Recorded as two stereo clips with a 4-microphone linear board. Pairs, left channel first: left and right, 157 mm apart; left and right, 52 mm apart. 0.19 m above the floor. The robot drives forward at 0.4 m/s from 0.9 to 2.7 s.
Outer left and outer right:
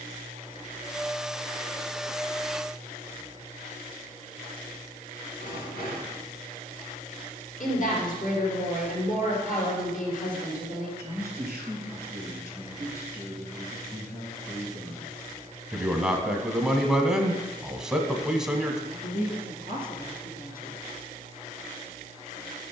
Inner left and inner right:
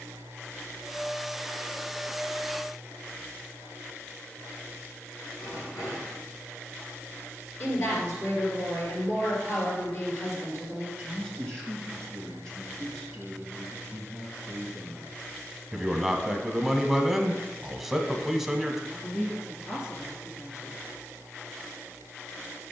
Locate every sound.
5.4 s a rattle: 65° left (ahead or behind), 3.5 m
7.6 s a woman speaking: 60° left (ahead or behind), 3.5 m
11.0 s a man speaking: 20° left (ahead or behind), 3.5 m
15.7 s a man speaking: 5° right (ahead or behind), 1.1 m
18.9 s a woman speaking: 65° left (ahead or behind), 2 m